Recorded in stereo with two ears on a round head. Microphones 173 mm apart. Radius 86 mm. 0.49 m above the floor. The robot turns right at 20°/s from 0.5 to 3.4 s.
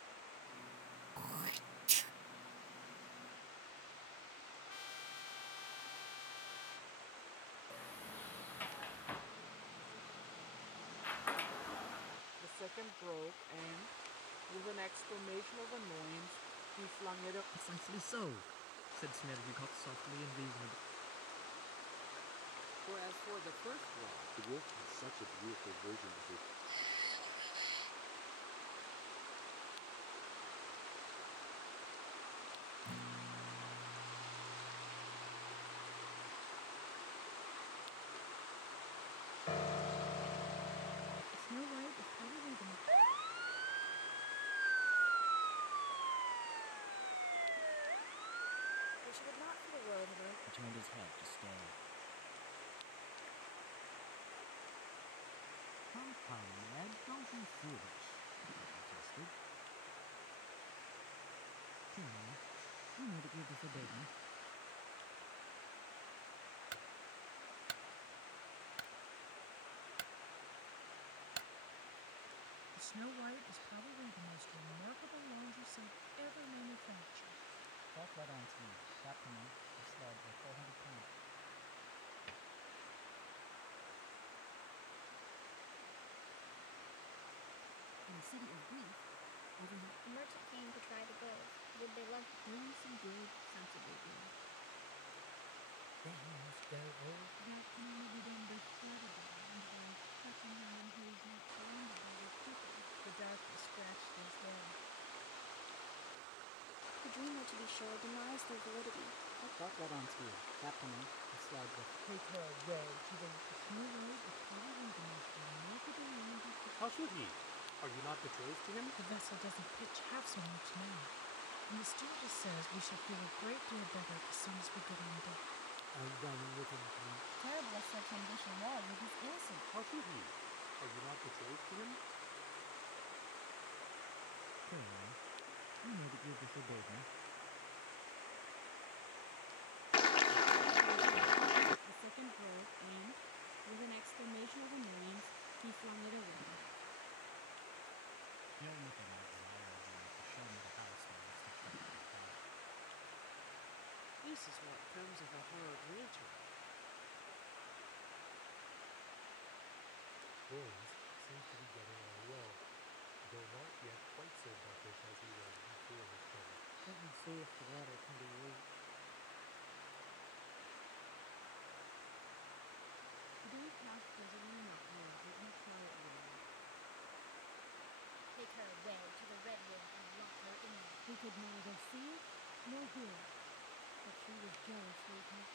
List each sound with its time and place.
1.2 s throat clearing: 20° right (ahead or behind); by 2.1 s 40° right (ahead or behind)
4.7 s a trumpet: 80° left
7.7 s a sliding door: 10° left (ahead or behind)
12.4 s a woman speaking: 10° right (ahead or behind)
17.5 s a man speaking: 5° right (ahead or behind)
22.9 s a man speaking: 15° right (ahead or behind)
24.4 s a man speaking: 20° right (ahead or behind)
26.7 s a shout: 25° right (ahead or behind)
32.9 s a guitar: 65° right (ahead or behind)
39.5 s a piano: 30° left (ahead or behind)
41.3 s a woman speaking: centre (ahead or behind)
42.9 s a siren: 65° right (ahead or behind)
49.0 s a woman speaking: 55° left (ahead or behind)
50.5 s a man speaking: 30° right (ahead or behind)
55.9 s a man speaking: 25° left (ahead or behind)
61.9 s a man speaking: 40° right (ahead or behind)
66.7 s a clunk: 65° right (ahead or behind)
72.8 s a woman speaking: 65° right (ahead or behind)
78.0 s a man speaking: 15° right (ahead or behind)
82.3 s a cupboard door: 55° right (ahead or behind)
88.1 s a woman speaking: 75° right (ahead or behind)
90.0 s a woman speaking: 50° left (ahead or behind)
92.5 s a woman speaking: 60° left (ahead or behind)
96.0 s a man speaking: 60° right (ahead or behind)
97.4 s a woman speaking: 85° right
103.0 s a woman speaking: 65° left (ahead or behind)
107.0 s a woman speaking: 25° left (ahead or behind)
109.6 s a man speaking: centre (ahead or behind)
112.1 s a woman speaking: 20° right (ahead or behind)
113.5 s a woman speaking: 70° right (ahead or behind)
116.8 s a man speaking: 10° left (ahead or behind)
119.0 s a woman speaking: 65° left (ahead or behind)
125.9 s a man speaking: 20° right (ahead or behind)
127.4 s a woman speaking: 20° right (ahead or behind)
129.7 s a man speaking: 20° right (ahead or behind)
134.7 s a man speaking: 80° right
139.9 s a clap: 25° left (ahead or behind)
141.9 s a woman speaking: 65° right (ahead or behind)
148.6 s a man speaking: 50° right (ahead or behind)
154.2 s a woman speaking: 45° left (ahead or behind)
160.5 s a man speaking: 10° right (ahead or behind)
166.9 s a man speaking: 10° right (ahead or behind)
173.4 s a woman speaking: 70° right (ahead or behind)
178.4 s a woman speaking: 55° right (ahead or behind)
181.1 s a woman speaking: 40° right (ahead or behind)